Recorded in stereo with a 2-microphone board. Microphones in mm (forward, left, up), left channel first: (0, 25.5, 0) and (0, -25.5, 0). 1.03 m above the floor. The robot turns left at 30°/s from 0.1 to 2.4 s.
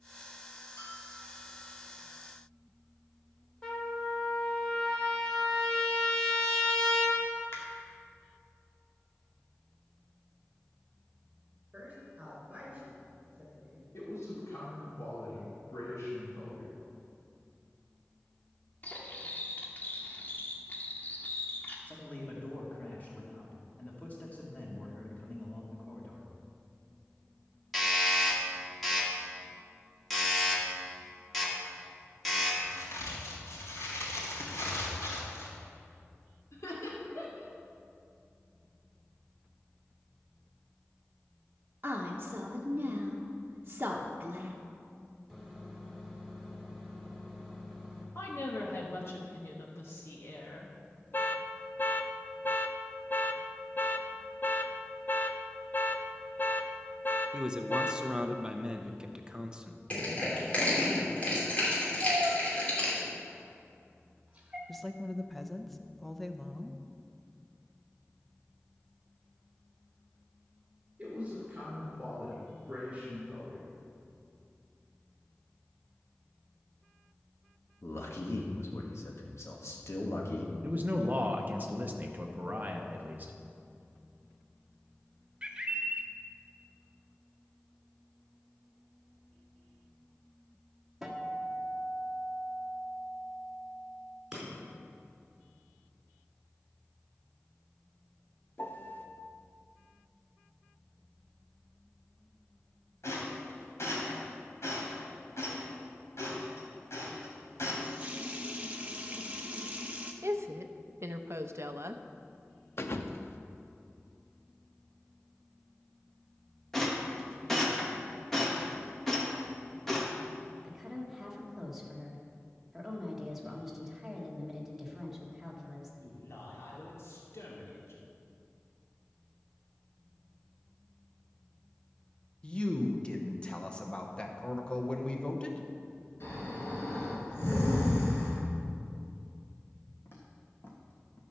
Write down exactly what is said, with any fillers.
It was of common quality, grayish in color. Suddenly, a door crashed loud, and the footsteps of men were heard coming along the corridor. I'm solid now. Softly. I never had much opinion of the sea air. He was at once surrounded by men who kept a constant. Just like one of the peasants, all day long? It was of common quality, grayish in color. Lucky, was what he said to himself. Still lucky. There was no law against listening to a pariah, at least. Is it? Interposed Ella. I cut out half her clothes for her. Her own ideas were almost entirely limited to differential calculus. Liar and stowage. You didn't tell us about that article when we voted.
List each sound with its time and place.
0.8 s a bell: 65° left (ahead or behind), 2 m; by 1.5 s 80° left, 2 m
3.6 s a trumpet: 15° left (ahead or behind), 1.8 m
7.5 s a finger snap: 55° left (ahead or behind), 1.8 m
11.7 s a man speaking: 30° right (ahead or behind), 3.5 m
13.9 s a man speaking: 75° left (ahead or behind), 3.5 m
18.8 s cutlery clinking: 35° left (ahead or behind), 1.3 m
21.9 s a man speaking: 35° left (ahead or behind), 2.5 m
27.7 s a doorbell: 5° left (ahead or behind), 2 m
32.6 s a crack: 75° left (ahead or behind), 4 m
36.5 s laughter: 80° left, 2.5 m
41.8 s a woman speaking: 40° right (ahead or behind), 1.0 m
45.3 s a microwave: 10° left (ahead or behind), 2.5 m
48.1 s a woman speaking: 60° left (ahead or behind), 1.2 m
51.1 s an alarm: 40° left (ahead or behind), 0.6 m
57.3 s a man speaking: 15° right (ahead or behind), 0.7 m
59.9 s crushing: 30° left (ahead or behind), 3 m
62.0 s a cat meowing: 25° right (ahead or behind), 1.8 m
64.7 s a woman speaking: 5° left (ahead or behind), 0.7 m
71.0 s a man speaking: 30° right (ahead or behind), 4 m
77.8 s a man speaking: 70° left (ahead or behind), 1.4 m
80.6 s a man speaking: 35° right (ahead or behind), 0.8 m
85.4 s a bird: 20° right (ahead or behind), 0.7 m
91.0 s a guitar: centre (ahead or behind), 1.6 m
94.3 s breaking glass: 10° right (ahead or behind), 4.5 m
98.6 s a piano: 45° left (ahead or behind), 0.7 m
103.0 s a rattle: 70° left (ahead or behind), 2.5 m
107.8 s a running tap: 30° right (ahead or behind), 0.9 m
110.2 s a woman speaking: 60° right (ahead or behind), 0.6 m
112.8 s a thud: 55° left (ahead or behind), 0.6 m
116.7 s a rattle: 10° left (ahead or behind), 1.5 m
120.6 s a woman speaking: 10° right (ahead or behind), 1.8 m
126.0 s a man speaking: 65° left (ahead or behind), 2.5 m
132.4 s a man speaking: 20° left (ahead or behind), 0.9 m
136.2 s snoring: 50° left (ahead or behind), 3.5 m
140.1 s footsteps: 50° left (ahead or behind), 3 m; by 141.2 s 40° left (ahead or behind), 2.5 m